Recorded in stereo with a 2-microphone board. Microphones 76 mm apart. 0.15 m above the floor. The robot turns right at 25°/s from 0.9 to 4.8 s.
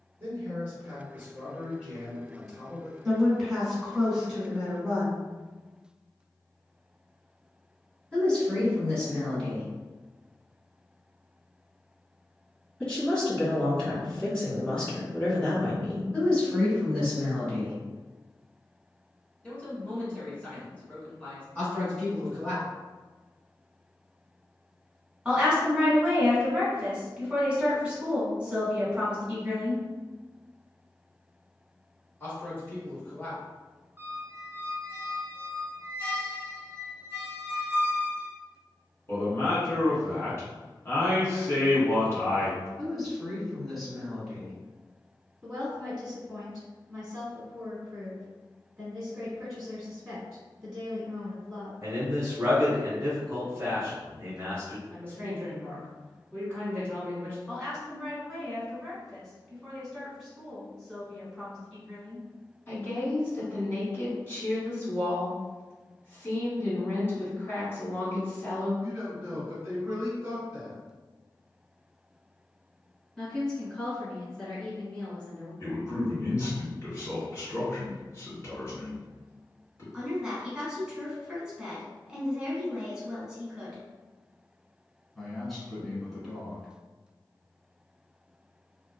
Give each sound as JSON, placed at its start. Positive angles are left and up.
{"t": 0.2, "sound": "a man speaking", "azimuth_deg": -40, "distance_m": 2.0}
{"t": 3.0, "sound": "a woman speaking", "side_deg": 5, "distance_m": 1.1}
{"t": 8.1, "sound": "a woman speaking", "side_deg": 10, "distance_m": 1.6}
{"t": 12.8, "sound": "a woman speaking", "side_deg": 15, "distance_m": 1.9}
{"t": 16.1, "sound": "a woman speaking", "side_deg": 15, "distance_m": 1.6}
{"t": 19.4, "sound": "a man speaking", "side_deg": 15, "distance_m": 1.3}
{"t": 21.6, "sound": "a man speaking", "side_deg": 15, "distance_m": 1.9}
{"t": 25.2, "sound": "a woman speaking", "side_deg": -15, "distance_m": 1.1}
{"t": 32.2, "sound": "a man speaking", "side_deg": 25, "distance_m": 1.3}
{"t": 34.0, "sound": "a squeak", "side_deg": -30, "distance_m": 0.7}
{"t": 39.1, "sound": "a man speaking", "side_deg": 35, "distance_m": 1.3}
{"t": 42.8, "sound": "a woman speaking", "side_deg": 0, "distance_m": 1.8}
{"t": 45.4, "sound": "a woman speaking", "side_deg": -10, "distance_m": 1.6}
{"t": 51.8, "sound": "a man speaking", "side_deg": -25, "distance_m": 1.1}
{"t": 54.9, "sound": "a woman speaking", "side_deg": 20, "distance_m": 1.4}
{"t": 57.5, "sound": "a woman speaking", "side_deg": 5, "distance_m": 1.1}
{"t": 62.7, "sound": "a woman speaking", "side_deg": 30, "distance_m": 1.3}
{"t": 68.8, "sound": "a man speaking", "side_deg": -25, "distance_m": 1.1}
{"t": 73.2, "sound": "a woman speaking", "side_deg": 10, "distance_m": 1.5}
{"t": 75.6, "sound": "a man speaking", "side_deg": 40, "distance_m": 1.7}
{"t": 79.9, "sound": "a woman speaking", "side_deg": -10, "distance_m": 1.0}
{"t": 85.2, "sound": "a man speaking", "side_deg": 0, "distance_m": 1.4}